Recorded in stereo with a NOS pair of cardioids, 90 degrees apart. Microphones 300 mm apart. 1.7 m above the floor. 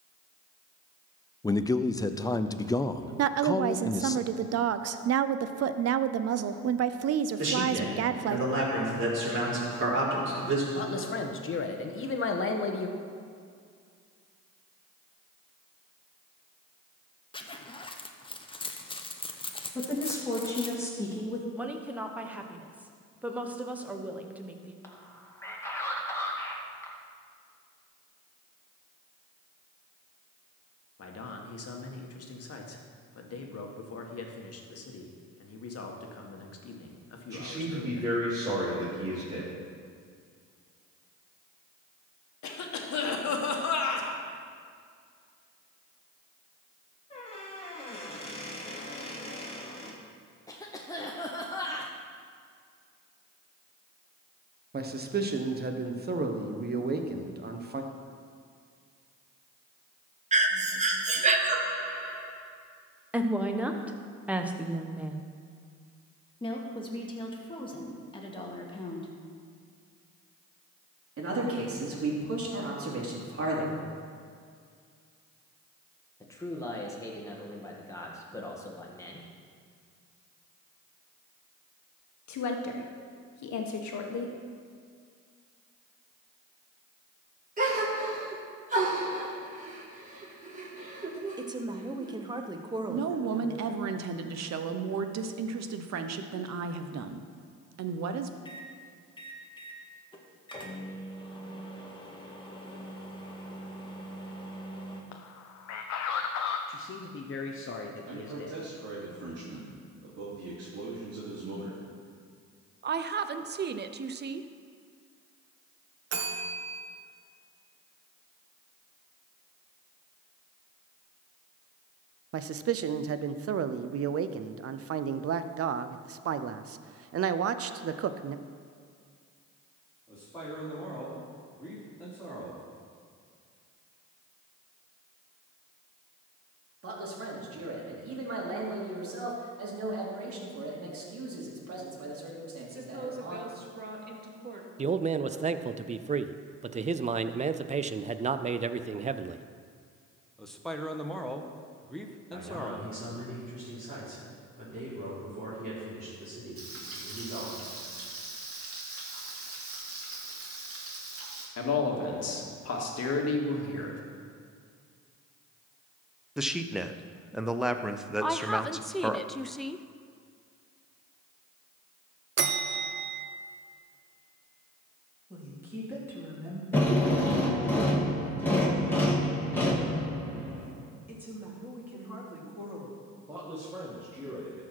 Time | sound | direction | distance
1.4 | a man speaking | 10° left | 0.6 m
3.2 | a woman speaking | 55° right | 0.6 m
7.4 | a man speaking | 40° right | 4.5 m
10.8 | a man speaking | 45° left | 1.3 m
17.3 | a zipper | 15° left | 0.9 m
19.8 | a woman speaking | 10° left | 2.5 m
21.6 | a woman speaking | 5° right | 1.3 m
24.8 | a man speaking | 10° left | 2.5 m
31.0 | a man speaking | 50° left | 1.7 m
37.3 | a man speaking | 10° right | 4 m
42.4 | a cough | 65° left | 1.7 m
47.1 | a squeak | 20° left | 2.5 m
50.5 | a cough | 10° left | 1.0 m
54.7 | a man speaking | 30° right | 1.3 m
60.3 | breathing | 25° right | 1.1 m
63.1 | a woman speaking | 5° right | 1.1 m
66.4 | a woman speaking | 15° left | 2 m
71.2 | a man speaking | 50° right | 3 m
76.2 | a man speaking | 10° left | 2 m
82.3 | a woman speaking | 70° left | 1.6 m
87.6 | a gasp | 25° right | 4 m
91.4 | a woman speaking | 15° right | 1.1 m
92.9 | a woman speaking | 60° right | 1.0 m
98.5 | a microwave | 15° left | 1.6 m
105.1 | a man speaking | 65° left | 0.7 m
106.7 | a man speaking | 45° left | 1.0 m
108.1 | a man speaking | 50° right | 3 m
112.8 | a woman speaking | 35° right | 0.6 m
116.1 | a bell | 60° right | 1.5 m
122.3 | a man speaking | 50° right | 0.6 m
130.1 | a man speaking | 5° left | 4 m
136.8 | a man speaking | 50° right | 3 m
142.6 | a woman speaking | 30° right | 2.5 m
144.8 | a man speaking | 25° right | 0.5 m
150.4 | a man speaking | straight ahead | 1.1 m
152.3 | a man speaking | 30° right | 4 m
156.6 | frying | 50° right | 3 m
161.6 | a man speaking | 60° left | 1.9 m
166.4 | a man speaking | straight ahead | 0.7 m
168.2 | a woman speaking | straight ahead | 0.5 m
172.4 | a bell | 40° right | 1.1 m
175.3 | a woman speaking | 5° right | 3.5 m
176.7 | a drill | 5° left | 2.5 m
181.1 | a woman speaking | 5° right | 3.5 m
183.3 | a man speaking | 5° right | 2.5 m